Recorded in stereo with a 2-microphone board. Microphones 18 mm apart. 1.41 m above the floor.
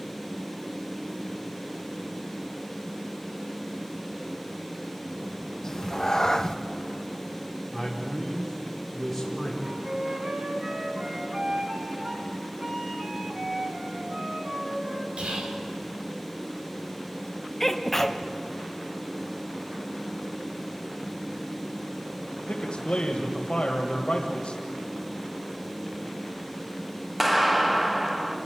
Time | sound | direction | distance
5.6 | a cat meowing | 30° left (ahead or behind) | 0.6 m
7.7 | a man speaking | 5° left (ahead or behind) | 3.5 m
9.6 | a flute | 40° right (ahead or behind) | 2.5 m
15.2 | whispering | 70° right (ahead or behind) | 3.5 m
17.6 | a sneeze | 15° left (ahead or behind) | 1.3 m
22.5 | a man speaking | 70° left (ahead or behind) | 1.7 m
27.2 | a clap | 5° right (ahead or behind) | 1.4 m